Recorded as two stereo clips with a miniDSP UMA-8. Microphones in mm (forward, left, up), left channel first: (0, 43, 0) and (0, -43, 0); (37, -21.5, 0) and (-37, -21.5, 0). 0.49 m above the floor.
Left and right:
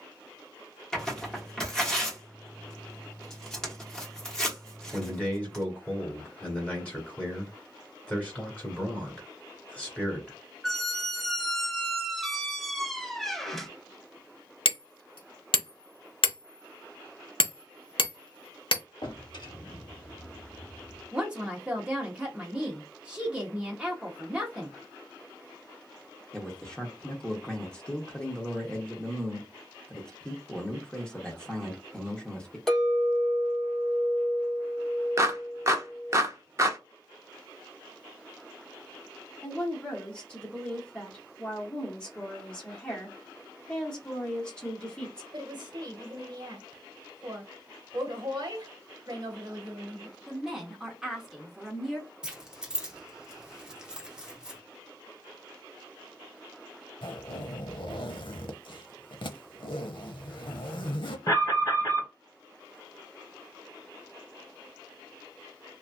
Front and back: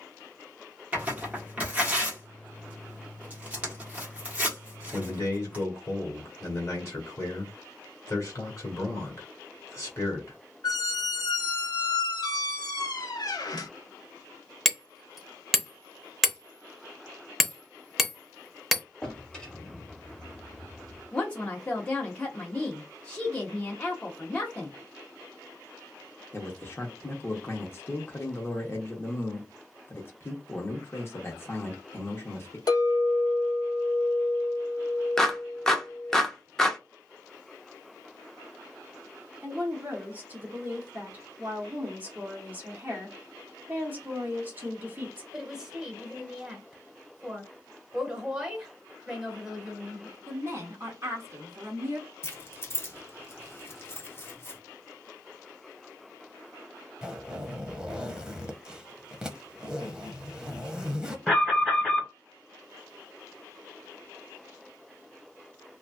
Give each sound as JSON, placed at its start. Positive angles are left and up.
{"t": 0.9, "sound": "tearing paper", "azimuth_deg": 160, "distance_m": 1.2}
{"t": 4.9, "sound": "a man speaking", "azimuth_deg": 25, "distance_m": 1.7}
{"t": 10.6, "sound": "a squeak", "azimuth_deg": 5, "distance_m": 0.5}
{"t": 14.7, "sound": "hammering", "azimuth_deg": 90, "distance_m": 0.7}
{"t": 19.0, "sound": "a drawer", "azimuth_deg": 75, "distance_m": 1.1}
{"t": 21.1, "sound": "a woman speaking", "azimuth_deg": -40, "distance_m": 0.7}
{"t": 26.3, "sound": "a man speaking", "azimuth_deg": 20, "distance_m": 0.9}
{"t": 32.7, "sound": "a clink", "azimuth_deg": 10, "distance_m": 1.2}
{"t": 35.2, "sound": "a clap", "azimuth_deg": -80, "distance_m": 0.5}
{"t": 39.4, "sound": "a woman speaking", "azimuth_deg": 155, "distance_m": 1.1}
{"t": 45.3, "sound": "a woman speaking", "azimuth_deg": -100, "distance_m": 1.4}
{"t": 50.3, "sound": "a woman speaking", "azimuth_deg": -170, "distance_m": 0.8}
{"t": 52.2, "sound": "keys jangling", "azimuth_deg": -15, "distance_m": 0.6}
{"t": 57.0, "sound": "a zipper", "azimuth_deg": 100, "distance_m": 0.5}
{"t": 61.3, "sound": "an alarm", "azimuth_deg": 80, "distance_m": 1.7}